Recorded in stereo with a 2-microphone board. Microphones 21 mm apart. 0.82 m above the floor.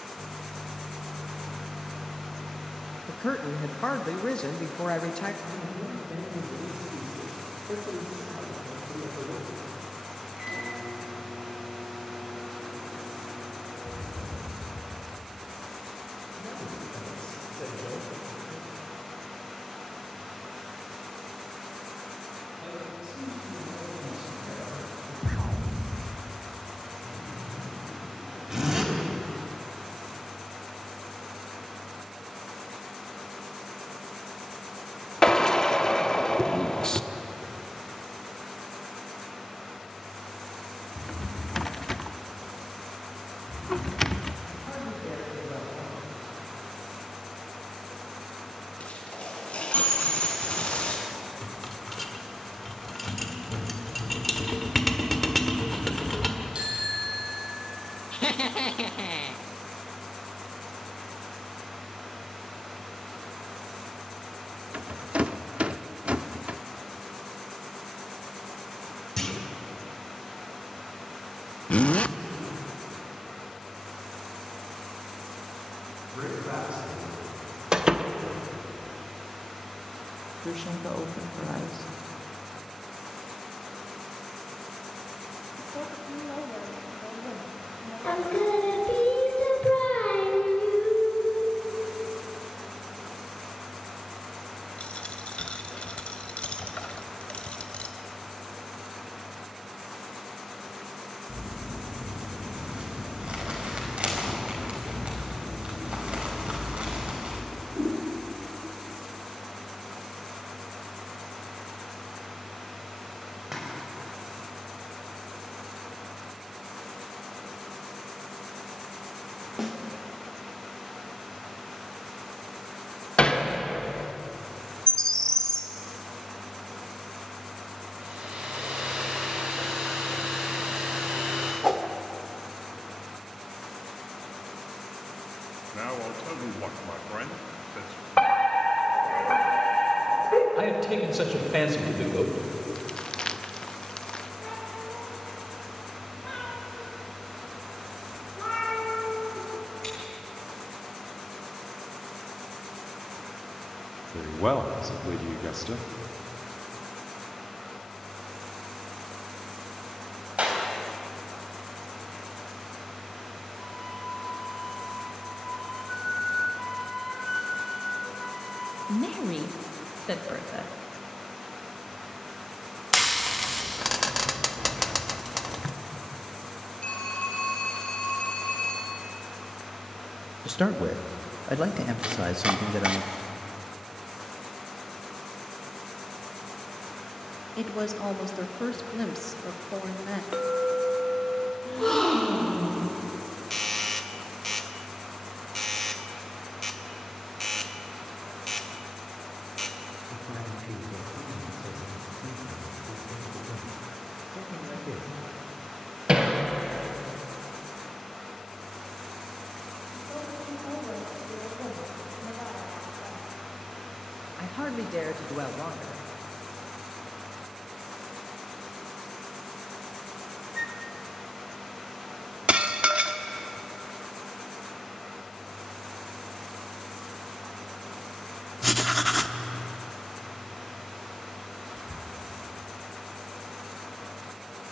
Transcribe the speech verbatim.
The curtain had hardly risen before I retired. Prushenka opened her eyes. I'm gonna be the bride of you. Now I'll tell you what, my friend. Since I have taken such a fancy to the goat. Very well, said Lady Augusta. Mary, said Bertha. To start with, I'd like to emphasize something that I... It was almost their first glimpse of foreign men. Something like this. I hardly dare to dwell longer.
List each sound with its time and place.
0.2 s a microwave: 5° right (ahead or behind), 1.7 m
3.1 s a man speaking: 30° left (ahead or behind), 1.0 m
5.4 s a man speaking: 65° right (ahead or behind), 2.5 m
10.4 s a microwave: 45° right (ahead or behind), 4 m
13.8 s an explosion: 60° right (ahead or behind), 9 m
16.4 s a man speaking: 50° left (ahead or behind), 3.5 m
22.6 s a man speaking: 35° right (ahead or behind), 6.5 m
25.2 s an explosion: 10° right (ahead or behind), 0.9 m
27.0 s a splash: 15° left (ahead or behind), 8.5 m
28.5 s a zipper: 25° right (ahead or behind), 4 m
35.2 s a drill: 30° left (ahead or behind), 0.7 m
41.0 s a drawer: 15° left (ahead or behind), 0.5 m
44.5 s a man speaking: 25° left (ahead or behind), 5 m
48.8 s a dropped coin: 80° left, 3.5 m
51.4 s a rattle: 5° left (ahead or behind), 1.8 m
56.5 s a bicycle bell: 55° right (ahead or behind), 5 m
58.1 s laughter: 35° left (ahead or behind), 0.6 m
64.7 s a rattle: 65° right (ahead or behind), 0.5 m
69.2 s a clunk: 20° left (ahead or behind), 2.0 m
71.7 s a zipper: 70° left (ahead or behind), 0.6 m
76.1 s a man speaking: 60° right (ahead or behind), 6.5 m
77.7 s a door slam: 40° right (ahead or behind), 1.0 m
80.4 s a woman speaking: 5° left (ahead or behind), 1.4 m
85.6 s a woman speaking: 25° left (ahead or behind), 2 m
88.0 s singing: 75° left (ahead or behind), 1.8 m
94.8 s a dropped coin: 70° left (ahead or behind), 1.3 m
101.3 s crumpling: 65° right (ahead or behind), 4.5 m
107.5 s a whoosh: 85° right, 7.5 m
113.5 s a splash: 20° right (ahead or behind), 5.5 m
119.6 s a snare drum: 15° right (ahead or behind), 2.5 m
123.2 s hammering: 55° left (ahead or behind), 1.9 m
124.9 s a bird: 35° left (ahead or behind), 1.0 m
128.0 s a hair dryer: 80° right, 4.5 m
131.6 s a whoosh: 15° right (ahead or behind), 1.2 m
135.7 s a man speaking: 5° left (ahead or behind), 1.5 m
138.2 s a fire alarm: 45° left (ahead or behind), 4.5 m
140.6 s a man speaking: 5° right (ahead or behind), 3 m
142.8 s crumpling: 35° left (ahead or behind), 0.8 m
144.4 s a cat meowing: 15° left (ahead or behind), 5.5 m
149.8 s scissors: 20° left (ahead or behind), 9.5 m
154.1 s a man speaking: 10° left (ahead or behind), 1.5 m
160.4 s a clap: 75° right (ahead or behind), 4 m
163.6 s a flute: centre (ahead or behind), 1.4 m
168.9 s a woman speaking: 15° left (ahead or behind), 1.0 m
172.9 s frying: centre (ahead or behind), 1.0 m
176.8 s a phone ringing: 65° left (ahead or behind), 5.5 m
180.4 s a man speaking: 25° right (ahead or behind), 1.0 m
182.0 s chopping: 50° right (ahead or behind), 1.3 m
187.6 s a woman speaking: 10° left (ahead or behind), 1.3 m
190.3 s a clink: 50° right (ahead or behind), 0.9 m
191.7 s a gasp: 20° left (ahead or behind), 8 m
193.5 s a doorbell: 10° left (ahead or behind), 1.3 m
200.1 s a man speaking: 30° right (ahead or behind), 2.5 m
206.1 s hammering: 50° right (ahead or behind), 4 m
209.9 s a woman speaking: 25° left (ahead or behind), 4.5 m
214.4 s a man speaking: 5° left (ahead or behind), 1.3 m
220.6 s a flute: 20° right (ahead or behind), 0.9 m
222.5 s dishes clattering: 65° right (ahead or behind), 1.0 m
228.6 s writing: centre (ahead or behind), 0.9 m
231.7 s whispering: 55° right (ahead or behind), 3 m